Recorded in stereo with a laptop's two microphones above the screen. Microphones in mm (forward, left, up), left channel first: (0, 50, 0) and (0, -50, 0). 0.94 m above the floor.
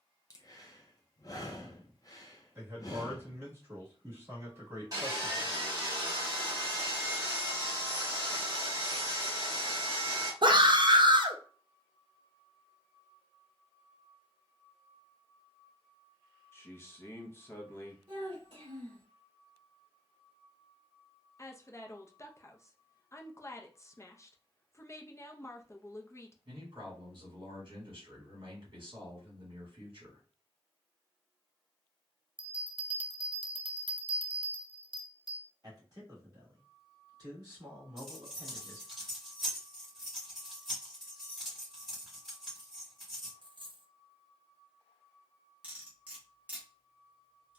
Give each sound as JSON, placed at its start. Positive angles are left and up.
{"t": 0.3, "sound": "breathing", "side_deg": 35, "distance_m": 0.6}
{"t": 2.5, "sound": "a man speaking", "side_deg": -25, "distance_m": 1.4}
{"t": 4.9, "sound": "sawing", "side_deg": -35, "distance_m": 1.3}
{"t": 10.4, "sound": "a scream", "side_deg": -50, "distance_m": 0.6}
{"t": 16.5, "sound": "a man speaking", "side_deg": 25, "distance_m": 0.7}
{"t": 18.1, "sound": "a child speaking", "side_deg": -50, "distance_m": 1.5}
{"t": 21.4, "sound": "a woman speaking", "side_deg": 30, "distance_m": 0.6}
{"t": 26.4, "sound": "a man speaking", "side_deg": -55, "distance_m": 1.6}
{"t": 32.4, "sound": "a bell", "side_deg": -55, "distance_m": 0.5}
{"t": 35.6, "sound": "a man speaking", "side_deg": -40, "distance_m": 1.5}
{"t": 38.0, "sound": "keys jangling", "side_deg": 0, "distance_m": 1.7}
{"t": 43.4, "sound": "a dropped coin", "side_deg": -50, "distance_m": 0.8}
{"t": 45.6, "sound": "cutlery clinking", "side_deg": -15, "distance_m": 0.9}